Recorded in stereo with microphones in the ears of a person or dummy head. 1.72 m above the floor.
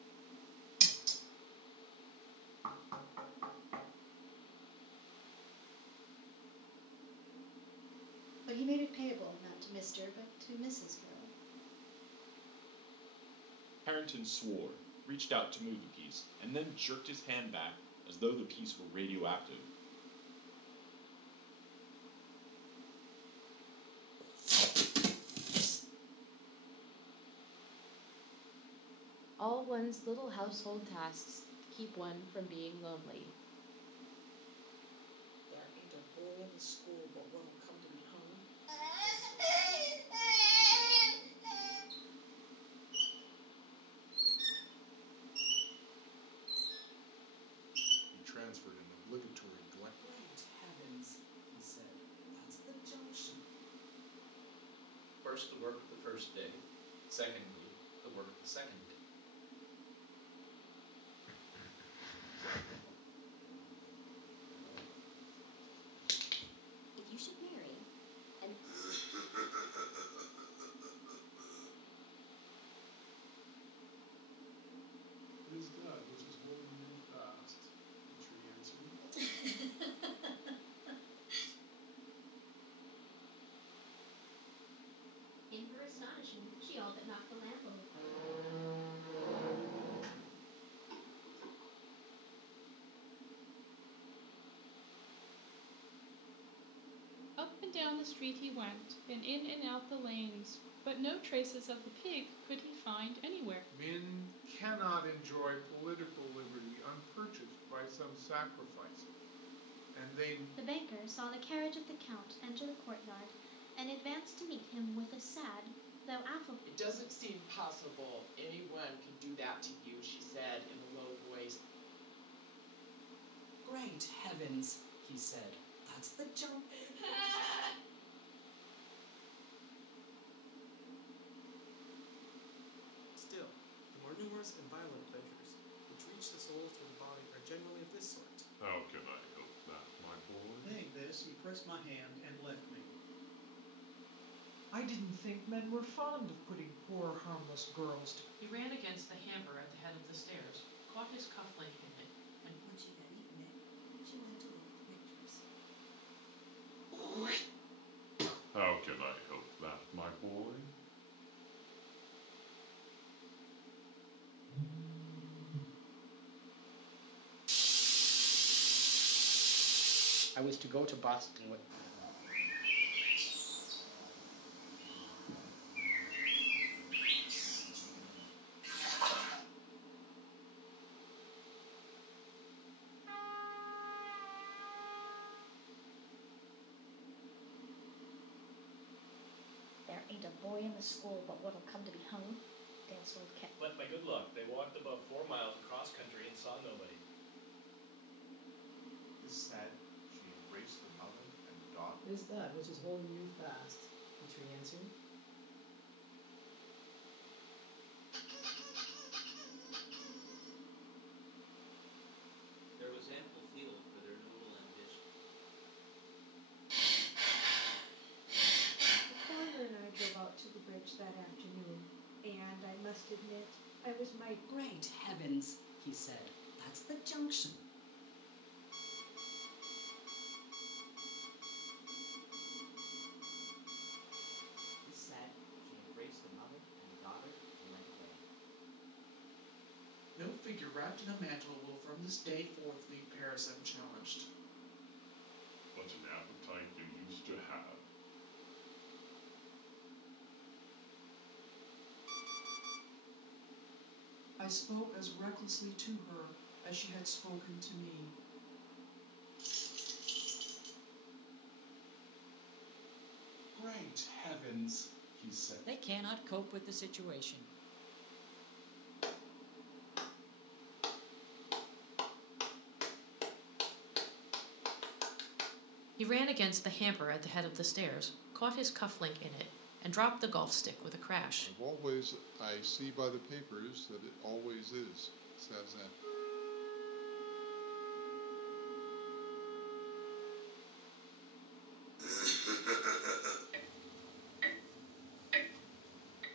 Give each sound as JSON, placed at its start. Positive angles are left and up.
{"t": 0.8, "sound": "scissors", "side_deg": -45, "distance_m": 1.4}
{"t": 2.6, "sound": "knocking", "side_deg": -40, "distance_m": 1.3}
{"t": 8.5, "sound": "a woman speaking", "side_deg": -70, "distance_m": 1.7}
{"t": 13.9, "sound": "a man speaking", "side_deg": -30, "distance_m": 0.9}
{"t": 24.2, "sound": "tape being pulled", "side_deg": -25, "distance_m": 0.7}
{"t": 29.4, "sound": "a woman speaking", "side_deg": -5, "distance_m": 0.5}
{"t": 35.5, "sound": "a woman speaking", "side_deg": -75, "distance_m": 1.6}
{"t": 38.7, "sound": "a baby crying", "side_deg": -10, "distance_m": 1.0}
{"t": 41.9, "sound": "a squeak", "side_deg": -50, "distance_m": 1.8}
{"t": 48.1, "sound": "a man speaking", "side_deg": -70, "distance_m": 0.8}
{"t": 50.0, "sound": "a man speaking", "side_deg": -75, "distance_m": 2.5}
{"t": 55.2, "sound": "a man speaking", "side_deg": -70, "distance_m": 2.5}
{"t": 61.3, "sound": "a crack", "side_deg": 10, "distance_m": 0.5}
{"t": 67.0, "sound": "a woman speaking", "side_deg": 75, "distance_m": 0.5}
{"t": 68.6, "sound": "laughter", "side_deg": -85, "distance_m": 2.0}
{"t": 75.5, "sound": "a man speaking", "side_deg": -80, "distance_m": 1.5}
{"t": 79.0, "sound": "a giggle", "side_deg": -75, "distance_m": 3.5}
{"t": 85.5, "sound": "a woman speaking", "side_deg": -45, "distance_m": 1.4}
{"t": 87.9, "sound": "a squeak", "side_deg": -60, "distance_m": 1.6}
{"t": 90.9, "sound": "a rattle", "side_deg": -60, "distance_m": 2.5}
{"t": 97.4, "sound": "a woman speaking", "side_deg": -35, "distance_m": 0.6}
{"t": 103.7, "sound": "a man speaking", "side_deg": -80, "distance_m": 1.2}
{"t": 110.6, "sound": "a woman speaking", "side_deg": 0, "distance_m": 1.0}
{"t": 116.7, "sound": "a woman speaking", "side_deg": -65, "distance_m": 1.6}
{"t": 123.7, "sound": "a man speaking", "side_deg": -70, "distance_m": 1.8}
{"t": 126.7, "sound": "a gasp", "side_deg": -80, "distance_m": 3.0}
{"t": 133.2, "sound": "a man speaking", "side_deg": 65, "distance_m": 0.7}
{"t": 138.6, "sound": "a man speaking", "side_deg": 60, "distance_m": 0.7}
{"t": 140.6, "sound": "a man speaking", "side_deg": -75, "distance_m": 2.5}
{"t": 144.7, "sound": "a woman speaking", "side_deg": -80, "distance_m": 0.9}
{"t": 148.4, "sound": "a woman speaking", "side_deg": -65, "distance_m": 3.0}
{"t": 152.6, "sound": "a woman speaking", "side_deg": -60, "distance_m": 3.0}
{"t": 156.9, "sound": "throat clearing", "side_deg": -5, "distance_m": 0.8}
{"t": 158.5, "sound": "a man speaking", "side_deg": -85, "distance_m": 0.9}
{"t": 164.5, "sound": "a phone buzzing", "side_deg": -30, "distance_m": 1.3}
{"t": 167.5, "sound": "frying", "side_deg": -85, "distance_m": 1.9}
{"t": 170.3, "sound": "a man speaking", "side_deg": -60, "distance_m": 0.6}
{"t": 171.7, "sound": "a bird", "side_deg": -60, "distance_m": 3.5}
{"t": 178.6, "sound": "a splash", "side_deg": -70, "distance_m": 2.5}
{"t": 183.1, "sound": "a trumpet", "side_deg": -75, "distance_m": 1.6}
{"t": 189.9, "sound": "a woman speaking", "side_deg": -5, "distance_m": 0.9}
{"t": 193.6, "sound": "a man speaking", "side_deg": -80, "distance_m": 3.5}
{"t": 199.2, "sound": "a man speaking", "side_deg": -60, "distance_m": 1.8}
{"t": 202.0, "sound": "a man speaking", "side_deg": -70, "distance_m": 1.8}
{"t": 208.1, "sound": "a squeak", "side_deg": -45, "distance_m": 1.9}
{"t": 212.8, "sound": "a man speaking", "side_deg": -75, "distance_m": 1.9}
{"t": 216.7, "sound": "breathing", "side_deg": -25, "distance_m": 0.9}
{"t": 219.1, "sound": "a woman speaking", "side_deg": -50, "distance_m": 1.3}
{"t": 224.5, "sound": "a man speaking", "side_deg": 60, "distance_m": 0.8}
{"t": 228.7, "sound": "an alarm clock", "side_deg": -55, "distance_m": 2.0}
{"t": 234.8, "sound": "a man speaking", "side_deg": -60, "distance_m": 1.1}
{"t": 240.2, "sound": "a woman speaking", "side_deg": -75, "distance_m": 3.5}
{"t": 245.8, "sound": "a man speaking", "side_deg": -65, "distance_m": 1.9}
{"t": 252.1, "sound": "an alarm clock", "side_deg": -65, "distance_m": 2.0}
{"t": 254.4, "sound": "a woman speaking", "side_deg": -70, "distance_m": 2.0}
{"t": 259.4, "sound": "keys jangling", "side_deg": -30, "distance_m": 1.1}
{"t": 263.6, "sound": "a man speaking", "side_deg": -80, "distance_m": 3.0}
{"t": 265.7, "sound": "a man speaking", "side_deg": -50, "distance_m": 0.6}
{"t": 269.0, "sound": "a clap", "side_deg": 40, "distance_m": 0.8}
{"t": 276.0, "sound": "a woman speaking", "side_deg": -75, "distance_m": 0.6}
{"t": 281.4, "sound": "a man speaking", "side_deg": -30, "distance_m": 0.6}
{"t": 286.0, "sound": "a flute", "side_deg": -70, "distance_m": 3.0}
{"t": 292.0, "sound": "laughter", "side_deg": -65, "distance_m": 1.9}
{"t": 293.5, "sound": "ticking", "side_deg": -70, "distance_m": 0.9}